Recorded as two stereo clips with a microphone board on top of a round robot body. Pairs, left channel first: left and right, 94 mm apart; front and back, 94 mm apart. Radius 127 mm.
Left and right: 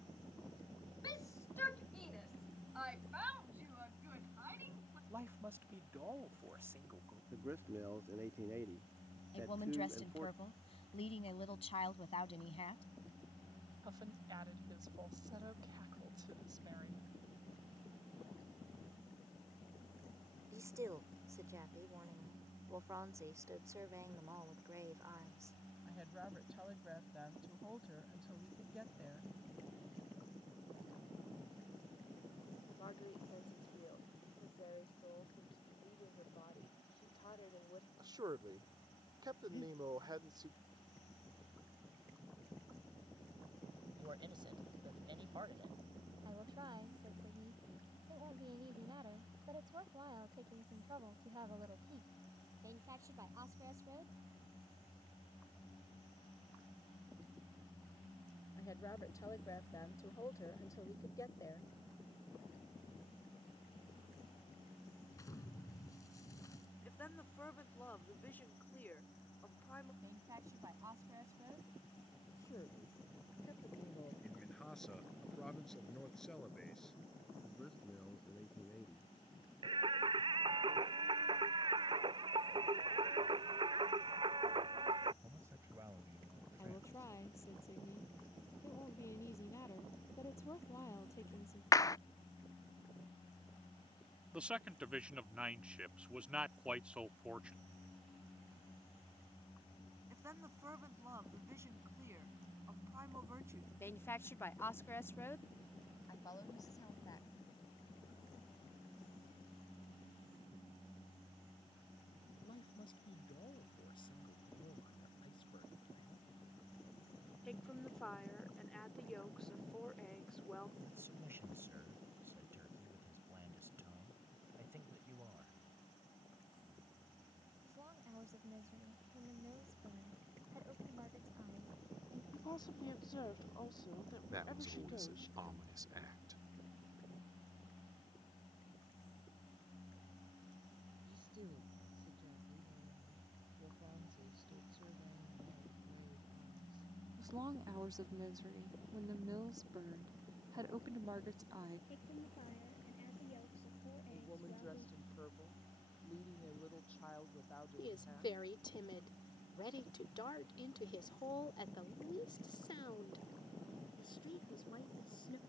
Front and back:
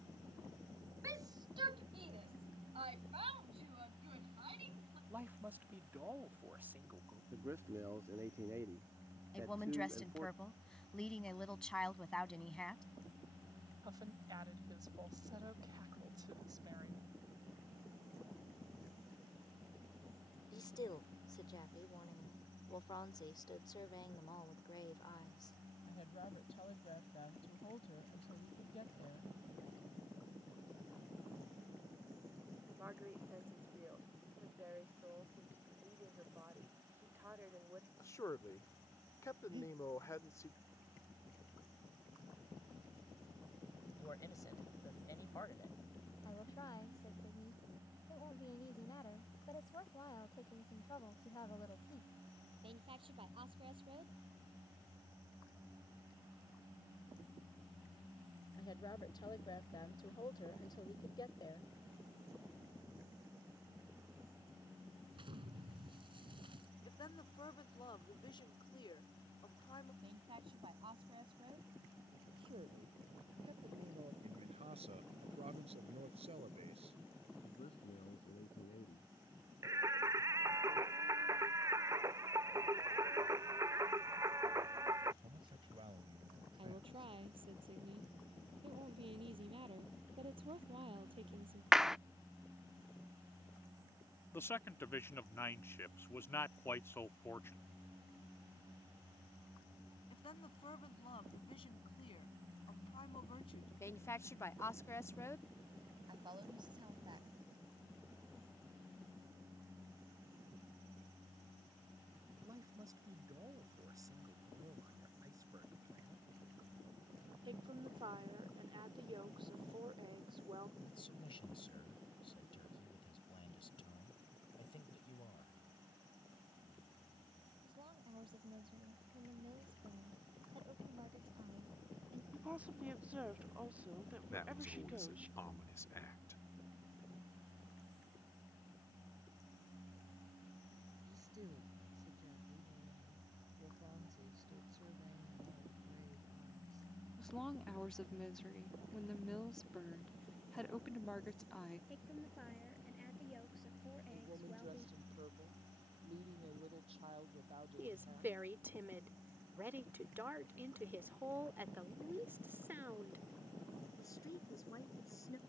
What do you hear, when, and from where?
1.0 s a shout: 125° left; by 5.0 s 155° right
5.1 s a man speaking: 125° right
7.3 s a man speaking: 135° right
9.3 s a woman speaking: 80° left
13.8 s a woman speaking: 135° right
20.5 s a woman speaking: 35° right
25.9 s a woman speaking: 5° right
32.8 s a woman speaking: 115° left
38.0 s a man speaking: 55° right
39.5 s breathing: 140° left
44.0 s a man speaking: 55° right
46.2 s a woman speaking: 50° right
52.6 s a woman speaking: 150° right
58.6 s a woman speaking: 40° left
65.1 s an explosion: 145° left
66.8 s a woman speaking: 20° left
70.0 s a woman speaking: 150° right
72.3 s a man speaking: 150° left
74.2 s a man speaking: 175° left
77.4 s a man speaking: 5° left
79.6 s singing: 120° right
85.2 s a man speaking: 150° right
86.6 s a woman speaking: 150° left
91.7 s a clap: 95° left
94.3 s a man speaking: 25° right
100.1 s a woman speaking: 30° right
103.8 s a woman speaking: 40° left
106.1 s a woman speaking: 140° left
112.4 s a man speaking: 125° left
117.5 s a woman speaking: 175° left
120.8 s a man speaking: 25° right
127.6 s a woman speaking: 150° right
132.3 s a woman speaking: 110° left
134.3 s a man speaking: 55° right
141.1 s a woman speaking: 130° right
147.2 s a woman speaking: 80° right
151.9 s a woman speaking: 90° left
154.1 s a woman speaking: 165° left
157.8 s a woman speaking: 115° left
164.0 s a woman speaking: 55° left